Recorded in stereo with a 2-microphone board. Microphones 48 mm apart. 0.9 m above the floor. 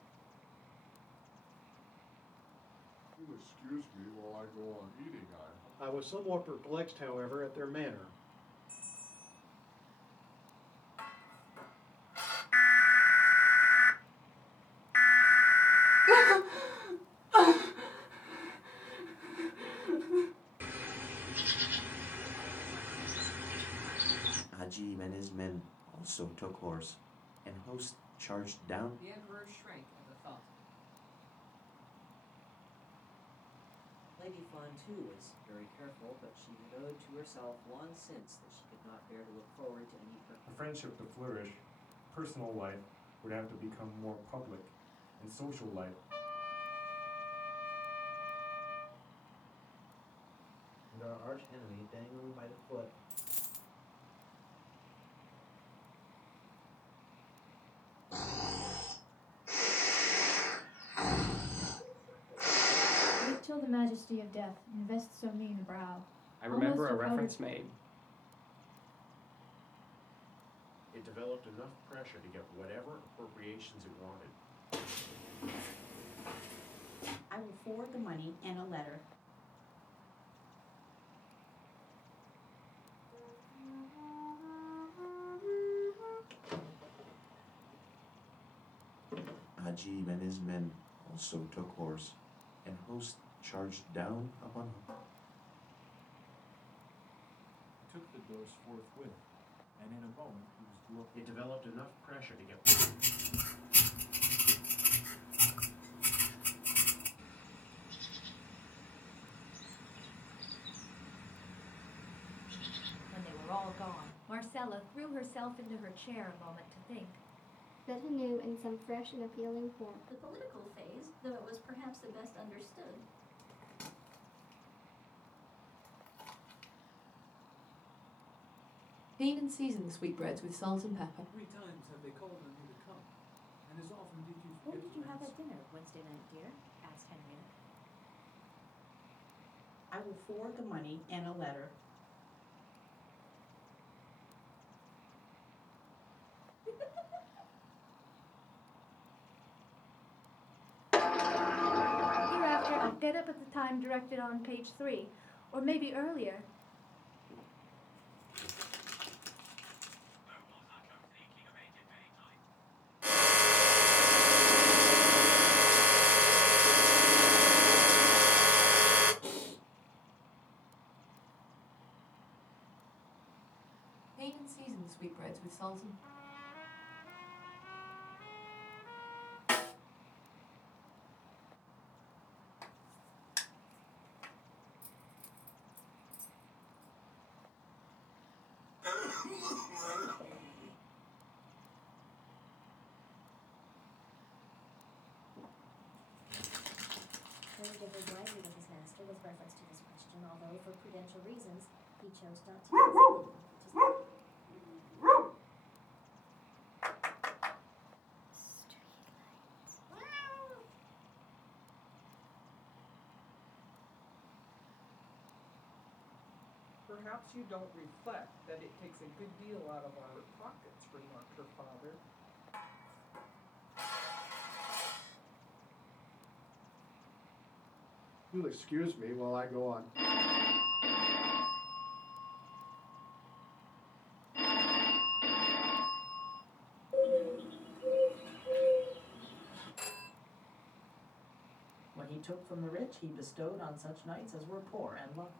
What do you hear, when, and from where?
3.2 s a man speaking: 5° left (ahead or behind), 1.5 m; by 5.7 s 15° right (ahead or behind), 0.6 m
5.8 s a man speaking: 30° right (ahead or behind), 1.6 m
8.7 s a bell: 30° right (ahead or behind), 0.7 m
11.0 s dishes clattering: 60° left (ahead or behind), 1.4 m
12.5 s an alarm: 50° left (ahead or behind), 0.5 m
16.1 s a gasp: 30° right (ahead or behind), 1.9 m
20.6 s a bird: 45° right (ahead or behind), 0.7 m
24.5 s a man speaking: 60° left (ahead or behind), 0.7 m
29.0 s a man speaking: 65° right (ahead or behind), 1.7 m
34.2 s a man speaking: 60° left (ahead or behind), 1.0 m
40.5 s a man speaking: 60° right (ahead or behind), 1.8 m
46.1 s a trumpet: 40° right (ahead or behind), 1.2 m
50.9 s a man speaking: 15° left (ahead or behind), 1.4 m
53.1 s a dropped coin: 10° right (ahead or behind), 0.7 m
58.1 s snoring: 60° left (ahead or behind), 1.2 m
63.2 s a woman speaking: 75° left (ahead or behind), 1.2 m
66.4 s a man speaking: 35° right (ahead or behind), 0.7 m
70.9 s a man speaking: 5° right (ahead or behind), 1.4 m
74.7 s footsteps: 15° left (ahead or behind), 1.4 m; by 77.2 s 45° left (ahead or behind), 1.4 m
77.3 s a woman speaking: 60° left (ahead or behind), 1.0 m
83.1 s a flute: 55° left (ahead or behind), 0.9 m
86.3 s a drawer: 15° right (ahead or behind), 1.0 m
89.6 s a man speaking: 50° left (ahead or behind), 1.1 m
94.9 s a cupboard door: 20° left (ahead or behind), 1.1 m
97.8 s a man speaking: 40° right (ahead or behind), 0.7 m
101.1 s a man speaking: 35° left (ahead or behind), 1.6 m
102.7 s writing: 40° left (ahead or behind), 0.5 m
107.2 s a bird: 35° left (ahead or behind), 1.7 m
113.1 s a woman speaking: 35° left (ahead or behind), 0.8 m
117.9 s a woman speaking: 30° left (ahead or behind), 1.2 m
120.1 s a woman speaking: 30° right (ahead or behind), 2 m
123.4 s a bell: 35° left (ahead or behind), 1.3 m
129.2 s a woman speaking: 15° right (ahead or behind), 1.0 m
131.3 s a man speaking: 40° left (ahead or behind), 1.1 m
134.7 s a woman speaking: 45° right (ahead or behind), 0.6 m
139.9 s a woman speaking: 60° left (ahead or behind), 1.6 m
146.7 s a giggle: 65° left (ahead or behind), 1.3 m
150.9 s a sliding door: 20° left (ahead or behind), 0.5 m
152.3 s a woman speaking: 50° left (ahead or behind), 0.6 m
157.3 s crumpling: 60° left (ahead or behind), 0.7 m
160.3 s whispering: 20° left (ahead or behind), 1.3 m
163.0 s a drill: 35° right (ahead or behind), 0.9 m
169.2 s breathing: 40° left (ahead or behind), 0.9 m
174.2 s a woman speaking: 80° left, 1.9 m
176.0 s a trumpet: 45° left (ahead or behind), 1.2 m
179.5 s a snare drum: 45° left (ahead or behind), 1.6 m
182.6 s a crack: 80° left, 1.4 m
184.8 s keys jangling: 35° right (ahead or behind), 1.8 m
188.8 s a cough: 35° right (ahead or behind), 1.2 m
195.4 s crumpling: 55° right (ahead or behind), 0.9 m
197.5 s a woman speaking: 55° right (ahead or behind), 1.2 m
202.7 s a dog barking: 65° right (ahead or behind), 0.7 m
206.8 s a clap: 75° left (ahead or behind), 1.6 m
208.3 s whispering: 30° right (ahead or behind), 0.5 m
209.9 s a cat meowing: 30° right (ahead or behind), 1.9 m
216.9 s a woman speaking: 35° left (ahead or behind), 1.2 m
222.5 s dishes clattering: 60° left (ahead or behind), 0.7 m
228.3 s a man speaking: 25° right (ahead or behind), 0.6 m
229.9 s a phone ringing: 65° left (ahead or behind), 0.6 m
236.9 s a bird: 45° left (ahead or behind), 0.9 m
239.8 s a phone ringing: 5° right (ahead or behind), 0.7 m
241.9 s a man speaking: 35° right (ahead or behind), 1.9 m